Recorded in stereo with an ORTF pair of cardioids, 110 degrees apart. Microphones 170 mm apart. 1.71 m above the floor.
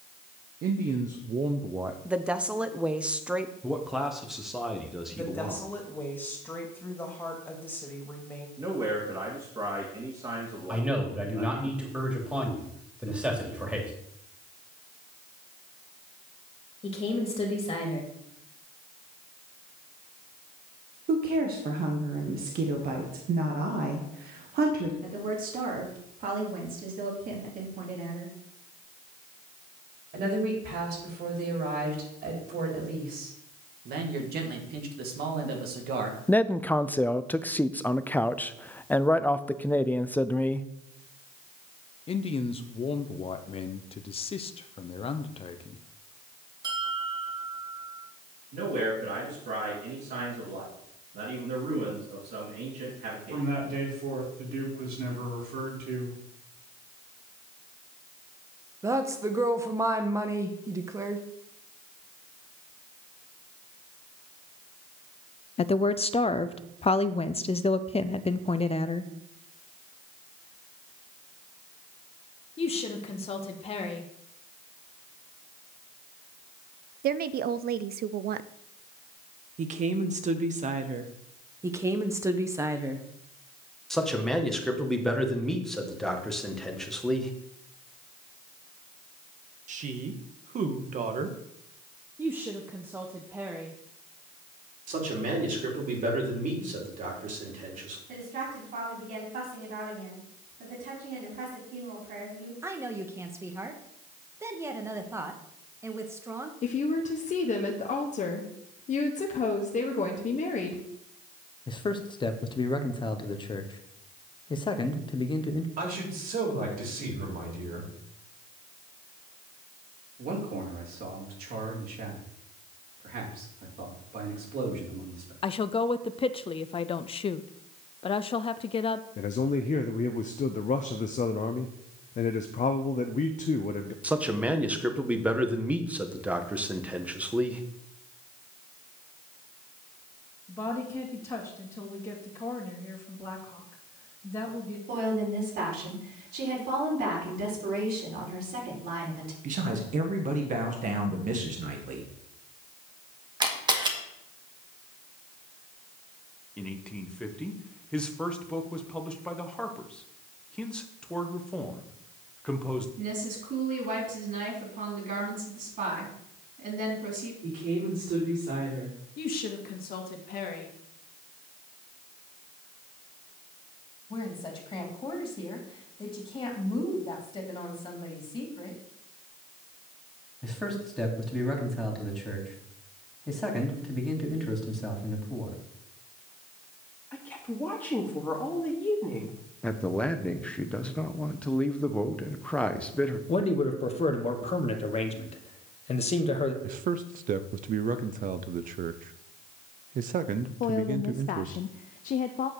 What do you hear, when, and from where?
0.6 s a man speaking: 65° right, 1.1 m; by 1.9 s 10° right, 0.6 m
2.0 s a woman speaking: 5° right, 0.9 m
3.6 s a man speaking: 5° right, 1.2 m
5.1 s a woman speaking: 10° left, 3 m
8.6 s a man speaking: 25° right, 2.5 m
10.7 s a man speaking: 10° right, 3 m
16.8 s a woman speaking: 35° left, 3 m
21.1 s a woman speaking: 60° right, 1.5 m
25.0 s a woman speaking: 55° right, 2.5 m
30.1 s a woman speaking: 65° right, 5 m
33.9 s a man speaking: 65° right, 2 m
36.3 s a man speaking: 10° left, 0.5 m
42.1 s a man speaking: 35° left, 0.9 m
46.6 s a bell: 25° right, 2.5 m
48.5 s a man speaking: 70° right, 3.5 m
53.3 s a man speaking: 65° right, 5.5 m
58.8 s a woman speaking: 20° right, 1.3 m
65.6 s a woman speaking: 35° left, 0.5 m
72.6 s a woman speaking: 35° left, 1.4 m
77.0 s a woman speaking: 65° right, 0.5 m
79.6 s a woman speaking: 45° right, 1.2 m
81.6 s a woman speaking: 15° right, 1.2 m
83.9 s a man speaking: straight ahead, 1.8 m
89.7 s a woman speaking: 50° right, 1.5 m
92.2 s a woman speaking: 15° right, 1.0 m
94.9 s a man speaking: 50° right, 3.5 m
98.1 s a woman speaking: 60° right, 4.5 m
102.6 s a woman speaking: 15° right, 1.5 m
106.6 s a woman speaking: 45° left, 1.1 m
111.7 s a man speaking: 25° left, 1.2 m
115.8 s a man speaking: 55° right, 4 m
120.2 s a man speaking: 60° right, 3.5 m
125.4 s a woman speaking: 30° left, 0.6 m
129.2 s a man speaking: 45° left, 0.6 m
134.0 s a man speaking: 10° right, 1.2 m
140.5 s a woman speaking: 15° left, 2.5 m
144.9 s a woman speaking: 65° right, 4.5 m
149.4 s a man speaking: 50° right, 1.5 m
153.4 s a camera shutter: 30° right, 1.7 m
156.6 s a man speaking: 5° left, 1.3 m
163.0 s a woman speaking: 55° right, 4 m
167.4 s a woman speaking: 70° right, 4.5 m
169.2 s a woman speaking: 60° left, 1.9 m
174.1 s a woman speaking: 25° left, 3.5 m
180.4 s a man speaking: straight ahead, 3 m
187.1 s a woman speaking: 10° left, 2.5 m
189.6 s a man speaking: 5° left, 1.1 m
193.3 s a man speaking: 35° left, 1.2 m
196.6 s a man speaking: 50° right, 0.7 m
200.6 s a woman speaking: 50° left, 0.6 m